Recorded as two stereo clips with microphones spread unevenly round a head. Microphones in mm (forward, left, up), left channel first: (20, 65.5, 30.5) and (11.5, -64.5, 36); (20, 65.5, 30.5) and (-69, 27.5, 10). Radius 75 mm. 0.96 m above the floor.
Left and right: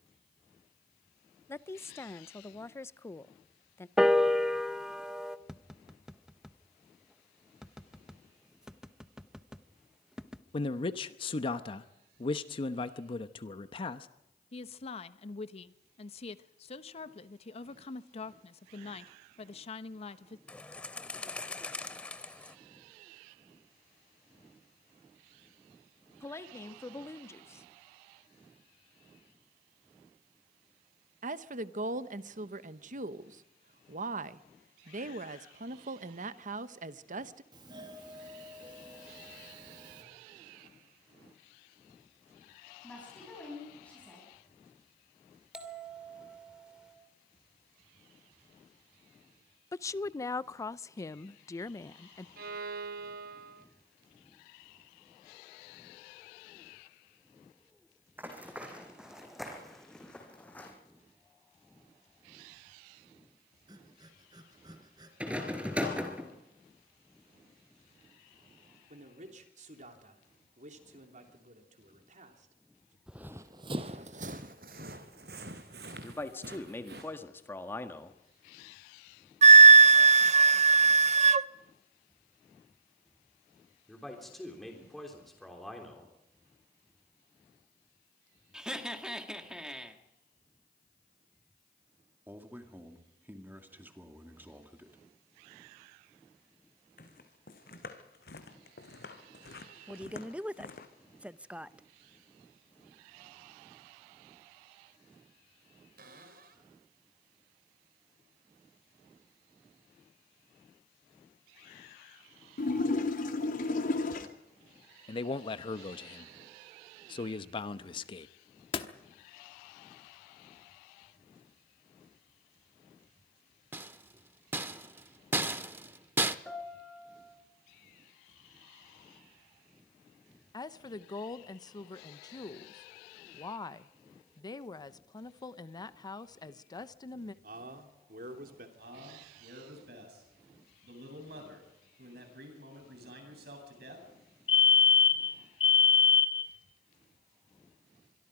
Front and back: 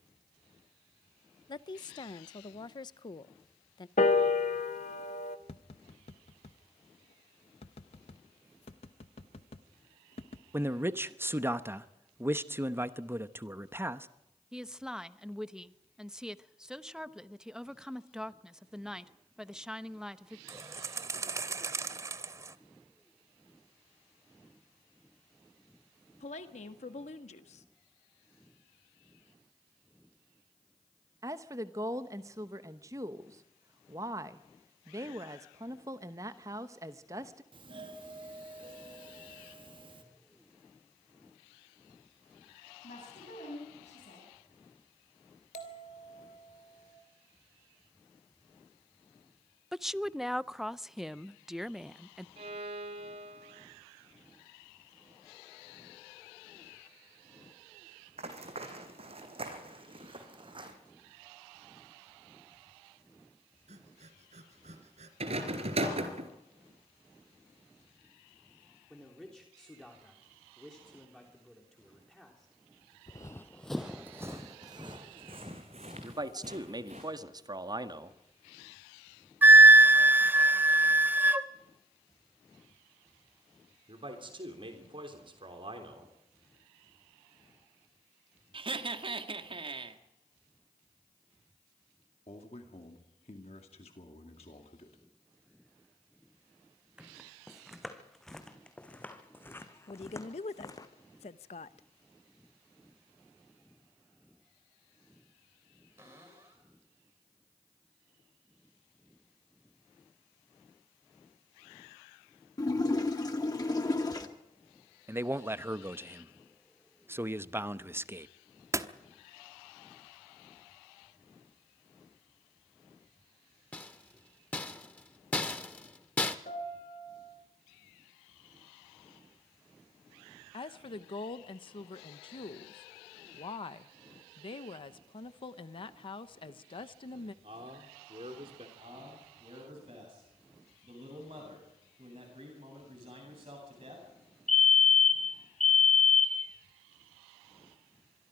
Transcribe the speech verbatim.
Let these stand till the water is cool. Then... When the rich Sudatta wished to invite the Buddha to a repast, he is sly and witty, and seeth so sharply that he overcometh darkness of the night by the shining light of his... Polite name for balloon juice. As for the gold and silver and jewels, why, they were as plentiful in that house as dust... But she would now cross him, dear man, and... When the rich Sudatta wished to invite the Buddha to a repast... Your bites, too, may be poisonous, for all I know. Your bites, too, may be poisonous, for all I know. All the way home, he nursed his woe and exalted it. What are you going to do with it? Said Scott. And they won't let her go to him, so he is bound to escape. As for the gold and silver and jewels, why, they were as plentiful in that house as dust in the mist. Ah, where was Bess? Ah, where was Bess? The little mother, who in that brief moment resigned herself to death?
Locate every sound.
1.5 s a woman speaking: 35° left, 0.7 m
4.0 s a piano: 5° right, 0.9 m
5.5 s tapping: 5° right, 0.9 m
10.5 s a man speaking: 140° left, 0.8 m
14.5 s a woman speaking: 125° left, 1.0 m
20.5 s a bird: 165° left, 0.7 m
26.2 s a woman speaking: 15° left, 1.5 m
31.2 s a woman speaking: 105° right, 0.9 m
37.5 s a doorbell: 150° right, 3 m
42.8 s a woman speaking: 5° left, 7 m
45.5 s a bell: 10° right, 2.5 m
49.7 s a woman speaking: 135° left, 0.6 m
52.4 s a violin: 115° right, 0.9 m
58.2 s running footsteps: 170° right, 4 m; by 60.7 s 165° left, 4 m
63.7 s breathing: 155° right, 2.5 m
65.2 s a rattle: 175° right, 3 m
68.9 s a man speaking: 65° right, 3.5 m
73.1 s running footsteps: 10° right, 1.4 m; by 77.0 s 105° right, 4.5 m
76.0 s a man speaking: 160° left, 1.6 m
79.4 s a flute: 100° right, 0.6 m
83.9 s a man speaking: 175° left, 3.5 m
88.5 s laughter: straight behind, 2.0 m
92.3 s a man speaking: 20° right, 2.5 m
97.0 s footsteps: 120° left, 3 m; by 100.9 s 65° left, 3 m
99.9 s a woman speaking: 10° right, 0.5 m
106.0 s a cupboard door: 80° right, 3.5 m
112.6 s a splash: 75° left, 2.5 m
115.1 s a man speaking: 140° left, 0.9 m
118.7 s a door slam: 140° left, 1.1 m
123.7 s a rattle: 30° right, 0.6 m
126.5 s a piano: straight ahead, 3.5 m
130.5 s a woman speaking: 40° left, 1.0 m
137.4 s a man speaking: 110° right, 3 m
138.8 s a man speaking: 100° right, 8.5 m
144.5 s a fire alarm: 115° left, 2 m